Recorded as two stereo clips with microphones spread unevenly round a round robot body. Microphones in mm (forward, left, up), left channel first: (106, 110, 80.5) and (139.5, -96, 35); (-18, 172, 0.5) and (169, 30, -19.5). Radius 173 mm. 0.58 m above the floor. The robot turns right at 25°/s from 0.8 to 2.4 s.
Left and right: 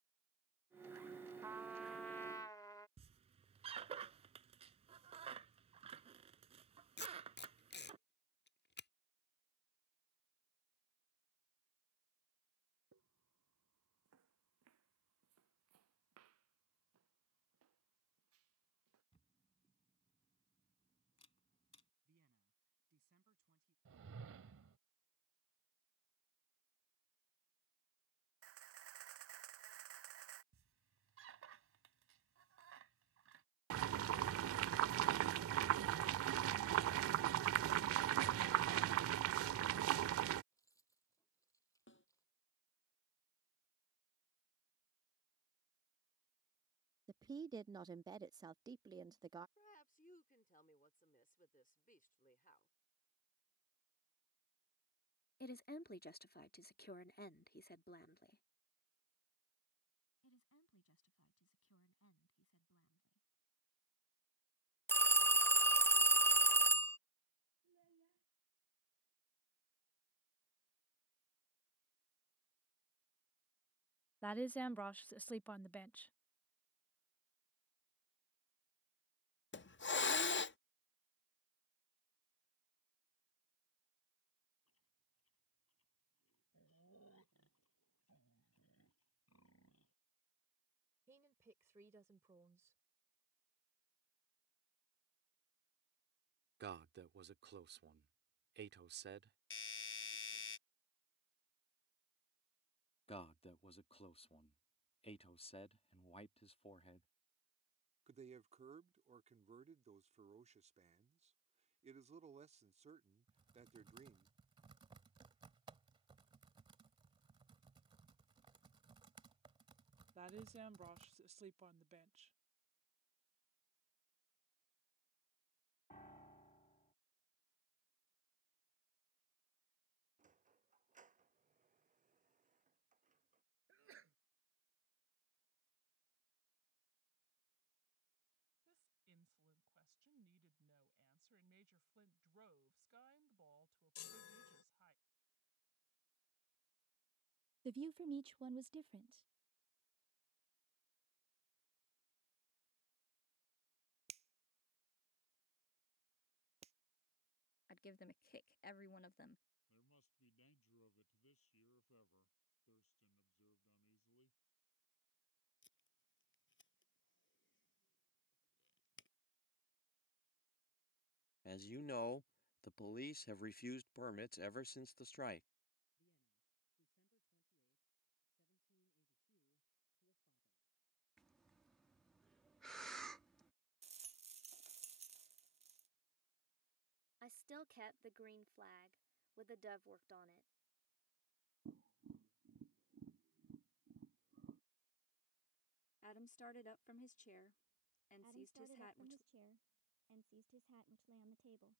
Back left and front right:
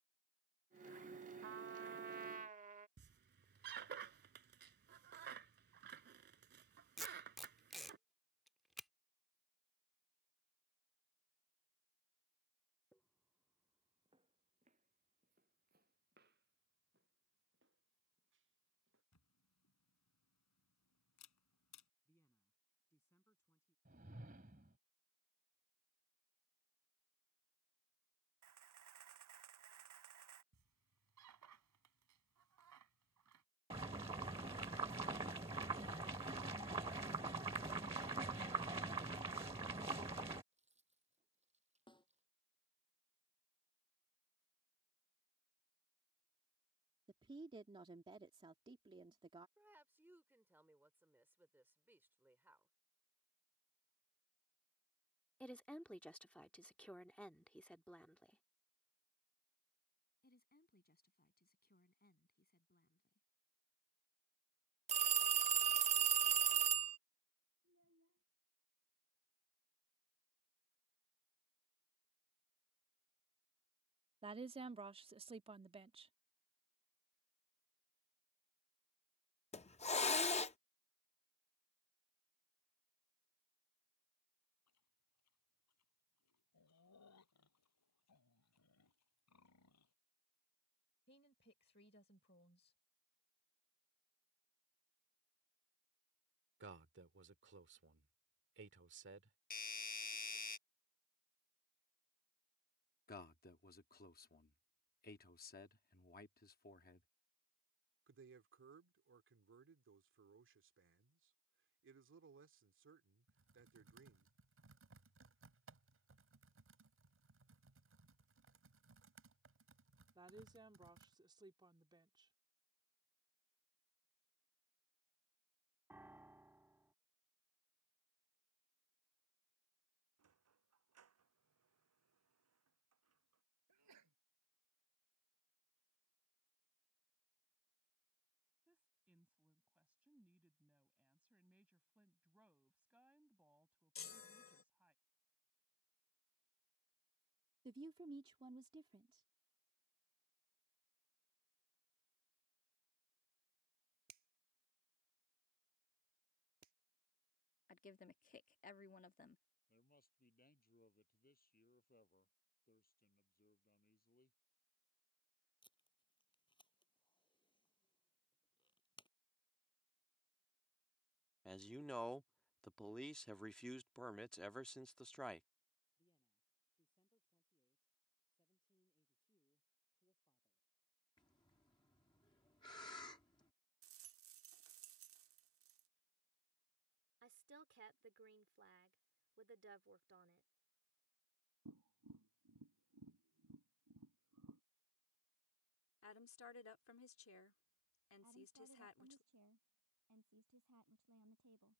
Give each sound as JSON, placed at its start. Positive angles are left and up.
{"t": 1.4, "sound": "a trumpet", "azimuth_deg": 0}
{"t": 3.0, "sound": "a squeak", "azimuth_deg": -15}
{"t": 7.0, "sound": "tape being pulled", "azimuth_deg": 50}
{"t": 12.9, "sound": "footsteps", "azimuth_deg": -135}
{"t": 19.1, "sound": "a camera shutter", "azimuth_deg": 170}
{"t": 22.1, "sound": "a man speaking", "azimuth_deg": -135}
{"t": 23.9, "sound": "a whoosh", "azimuth_deg": -105}
{"t": 28.4, "sound": "a camera shutter", "azimuth_deg": -80}
{"t": 30.5, "sound": "a squeak", "azimuth_deg": -70}
{"t": 33.7, "sound": "boiling", "azimuth_deg": -115}
{"t": 40.5, "sound": "keys jangling", "azimuth_deg": 25}
{"t": 41.9, "sound": "a snare drum", "azimuth_deg": 75}
{"t": 47.1, "sound": "a woman speaking", "azimuth_deg": -75}
{"t": 49.6, "sound": "a woman speaking", "azimuth_deg": 45}
{"t": 55.4, "sound": "a woman speaking", "azimuth_deg": 55}
{"t": 60.2, "sound": "a woman speaking", "azimuth_deg": 95}
{"t": 64.9, "sound": "a phone ringing", "azimuth_deg": 10}
{"t": 67.6, "sound": "a child speaking", "azimuth_deg": -95}
{"t": 74.2, "sound": "a woman speaking", "azimuth_deg": 0}
{"t": 79.5, "sound": "a hiss", "azimuth_deg": 85}
{"t": 84.7, "sound": "chewing", "azimuth_deg": 145}
{"t": 91.1, "sound": "a woman speaking", "azimuth_deg": -155}
{"t": 96.6, "sound": "a man speaking", "azimuth_deg": -80}
{"t": 99.5, "sound": "a doorbell", "azimuth_deg": 95}
{"t": 103.1, "sound": "a man speaking", "azimuth_deg": 165}
{"t": 108.1, "sound": "a man speaking", "azimuth_deg": -40}
{"t": 113.3, "sound": "typing on a keyboard", "azimuth_deg": -15}
{"t": 120.2, "sound": "a woman speaking", "azimuth_deg": -100}
{"t": 125.9, "sound": "a piano", "azimuth_deg": 45}
{"t": 130.2, "sound": "a sliding door", "azimuth_deg": -30}
{"t": 133.7, "sound": "a sneeze", "azimuth_deg": -70}
{"t": 138.7, "sound": "a woman speaking", "azimuth_deg": -125}
{"t": 143.9, "sound": "a chime", "azimuth_deg": 115}
{"t": 147.7, "sound": "a woman speaking", "azimuth_deg": -85}
{"t": 154.1, "sound": "a finger snap", "azimuth_deg": -60}
{"t": 157.7, "sound": "a woman speaking", "azimuth_deg": 120}
{"t": 159.7, "sound": "a man speaking", "azimuth_deg": 90}
{"t": 165.6, "sound": "tape being pulled", "azimuth_deg": 75}
{"t": 171.4, "sound": "a man speaking", "azimuth_deg": 50}
{"t": 176.0, "sound": "a man speaking", "azimuth_deg": 75}
{"t": 181.2, "sound": "breathing", "azimuth_deg": -150}
{"t": 183.8, "sound": "a rattle", "azimuth_deg": -30}
{"t": 187.2, "sound": "a woman speaking", "azimuth_deg": -70}
{"t": 191.7, "sound": "tapping", "azimuth_deg": -50}
{"t": 196.0, "sound": "a woman speaking", "azimuth_deg": 160}
{"t": 198.2, "sound": "a woman speaking", "azimuth_deg": -75}